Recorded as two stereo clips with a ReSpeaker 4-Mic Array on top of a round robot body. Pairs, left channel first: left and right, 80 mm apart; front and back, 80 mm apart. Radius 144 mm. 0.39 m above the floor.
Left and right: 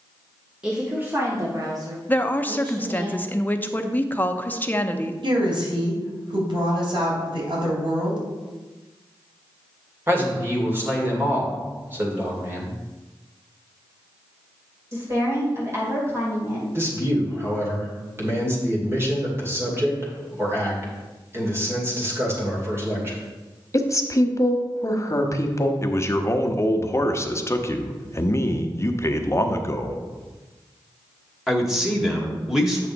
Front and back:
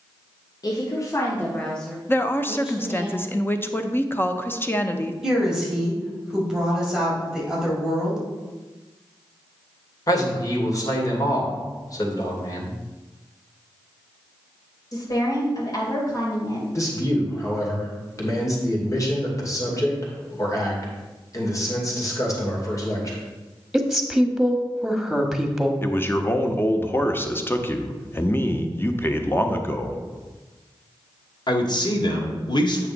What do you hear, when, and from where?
0.6 s a woman speaking: 10° right, 1.5 m; by 3.1 s 105° right, 2.5 m
2.1 s a woman speaking: 40° left, 0.9 m
5.2 s a woman speaking: 100° right, 2.5 m
10.1 s a man speaking: 35° right, 2.5 m
14.9 s a woman speaking: 40° right, 2.5 m
16.8 s a man speaking: 40° right, 2.5 m
23.7 s a woman speaking: 95° left, 1.4 m
25.8 s a man speaking: 50° left, 1.0 m
31.5 s a man speaking: 5° right, 1.7 m